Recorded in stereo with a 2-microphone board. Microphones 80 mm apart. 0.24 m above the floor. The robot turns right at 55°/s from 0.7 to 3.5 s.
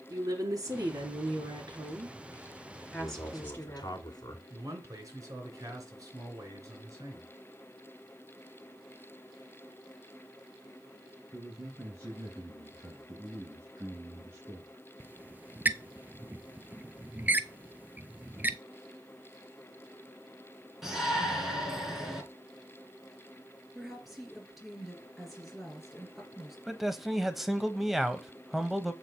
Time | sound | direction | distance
0.1 | a woman speaking | 130° right | 2.5 m
3.0 | a man speaking | 35° left (ahead or behind) | 2.5 m
4.5 | a man speaking | 45° right (ahead or behind) | 3.5 m
11.3 | a man speaking | 30° right (ahead or behind) | 2.5 m
15.0 | a squeak | 20° right (ahead or behind) | 0.6 m
20.8 | a shout | 5° right (ahead or behind) | 3.5 m
23.8 | a woman speaking | centre (ahead or behind) | 3.5 m
26.7 | a man speaking | 5° right (ahead or behind) | 1.0 m